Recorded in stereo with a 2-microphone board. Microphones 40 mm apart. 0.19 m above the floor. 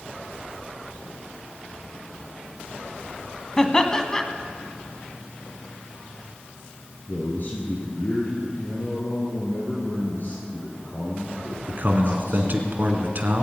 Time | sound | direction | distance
3.6 | laughter | 15° left (ahead or behind) | 1.2 m
7.1 | a man speaking | 55° left (ahead or behind) | 3 m
11.7 | a man speaking | 45° right (ahead or behind) | 1.9 m